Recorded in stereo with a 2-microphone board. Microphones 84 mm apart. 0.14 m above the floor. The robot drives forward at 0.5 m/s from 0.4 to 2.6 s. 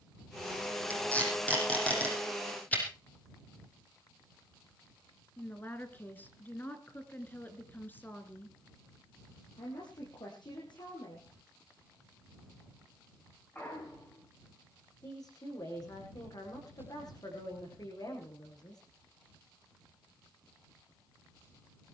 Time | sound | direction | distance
0.9 | tape being pulled | 15° left (ahead or behind) | 7 m
5.4 | a woman speaking | 20° left (ahead or behind) | 2 m
9.6 | a woman speaking | 65° left (ahead or behind) | 6 m
13.6 | a clunk | 25° left (ahead or behind) | 4.5 m
15.0 | a woman speaking | 50° left (ahead or behind) | 8 m